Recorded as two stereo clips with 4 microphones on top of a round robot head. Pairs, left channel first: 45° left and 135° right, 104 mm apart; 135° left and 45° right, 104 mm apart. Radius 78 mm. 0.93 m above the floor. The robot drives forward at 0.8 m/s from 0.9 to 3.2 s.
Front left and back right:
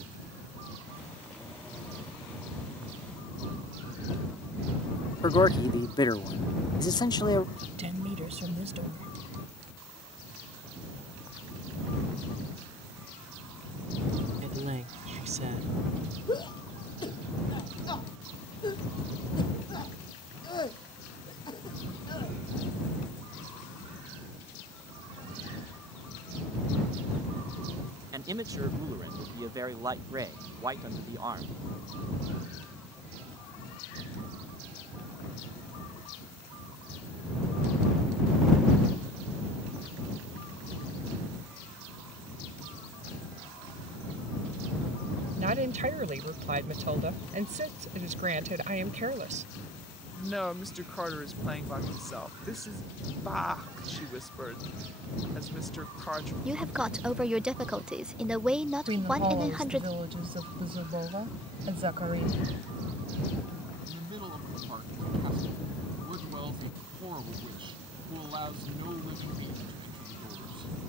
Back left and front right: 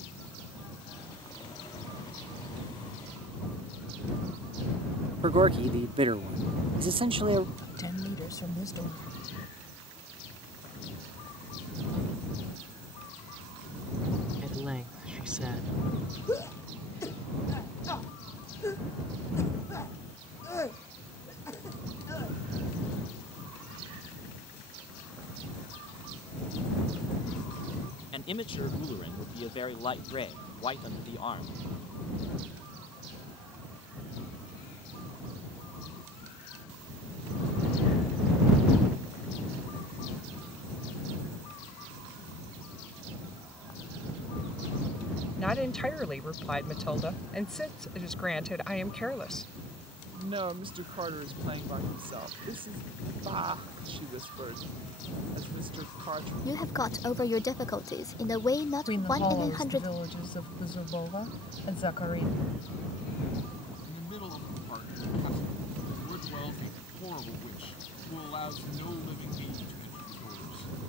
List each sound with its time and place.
5.2 s a man speaking: 5° right
7.5 s a woman speaking: 165° right
14.4 s a woman speaking: 125° right
16.3 s a shout: 80° left
28.1 s a man speaking: 170° left
45.4 s a woman speaking: 135° right
50.1 s a woman speaking: 45° right
56.5 s a woman speaking: 145° left
58.9 s a woman speaking: straight behind
63.9 s a man speaking: 175° left